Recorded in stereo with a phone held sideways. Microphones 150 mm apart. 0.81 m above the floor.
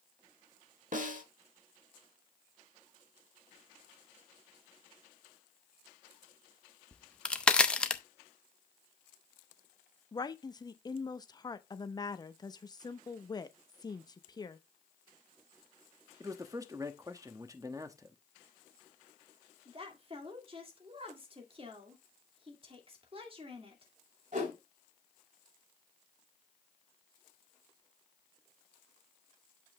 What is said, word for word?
Right into the inmost heart of a matter does her simple wit seem to peer. It was the first direct question which had been asked him. That fellow just loves to kill. He takes pleasure in it.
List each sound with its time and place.
0.9 s a snare drum: 60° right (ahead or behind), 1.3 m
6.9 s a crack: 5° left (ahead or behind), 0.7 m
10.1 s a woman speaking: 25° left (ahead or behind), 0.6 m
16.2 s a man speaking: 25° right (ahead or behind), 1.0 m
19.6 s a woman speaking: 40° right (ahead or behind), 2 m
24.3 s a whoosh: 60° right (ahead or behind), 5 m